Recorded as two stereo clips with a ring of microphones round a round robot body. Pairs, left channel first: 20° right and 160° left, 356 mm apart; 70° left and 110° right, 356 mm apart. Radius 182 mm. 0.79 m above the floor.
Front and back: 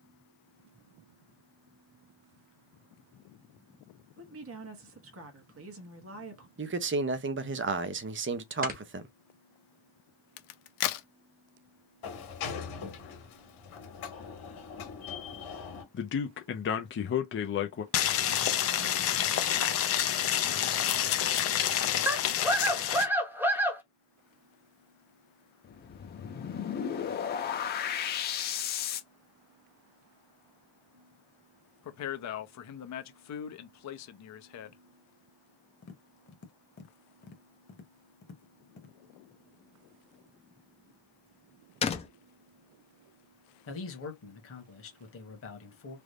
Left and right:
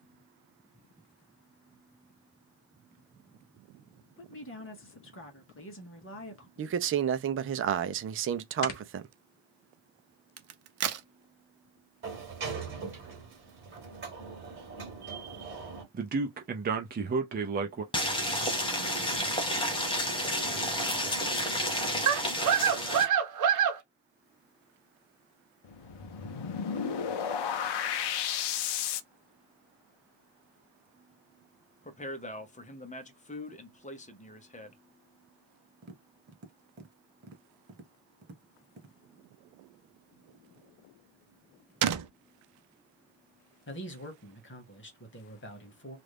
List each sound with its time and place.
4.2 s a woman speaking: 115° left, 1.0 m
6.6 s a man speaking: 155° right, 0.6 m
8.6 s snoring: 90° left, 1.1 m
10.4 s a crack: 60° right, 0.6 m
12.0 s a sliding door: 55° right, 1.8 m
15.9 s a man speaking: 60° right, 0.6 m
17.9 s boiling: straight ahead, 0.7 m
22.1 s a scream: 120° right, 1.0 m
25.6 s a whoosh: 45° left, 0.5 m
31.8 s a man speaking: straight ahead, 0.8 m
35.8 s tapping: 65° right, 0.7 m
41.8 s a door slam: 95° right, 0.7 m
43.7 s a man speaking: 20° left, 1.5 m